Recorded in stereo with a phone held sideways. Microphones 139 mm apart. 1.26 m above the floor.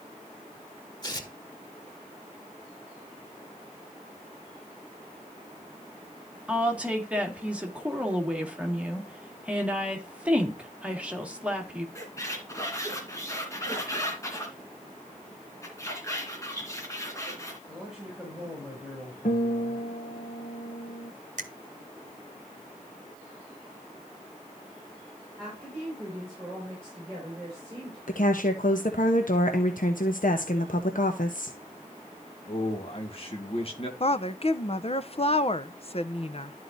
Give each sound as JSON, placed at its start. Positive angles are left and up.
{"t": 1.0, "sound": "tearing paper", "side_deg": 30, "distance_m": 1.5}
{"t": 6.5, "sound": "a woman speaking", "side_deg": -10, "distance_m": 1.9}
{"t": 11.9, "sound": "a squeak", "side_deg": 20, "distance_m": 2.5}
{"t": 17.7, "sound": "a man speaking", "side_deg": -5, "distance_m": 5.0}
{"t": 19.2, "sound": "a guitar", "side_deg": 70, "distance_m": 1.1}
{"t": 21.4, "sound": "a finger snap", "side_deg": -60, "distance_m": 1.0}
{"t": 25.4, "sound": "a woman speaking", "side_deg": 0, "distance_m": 6.5}
{"t": 28.1, "sound": "a woman speaking", "side_deg": 70, "distance_m": 1.0}
{"t": 32.5, "sound": "a man speaking", "side_deg": 40, "distance_m": 1.8}
{"t": 34.0, "sound": "a woman speaking", "side_deg": 45, "distance_m": 0.7}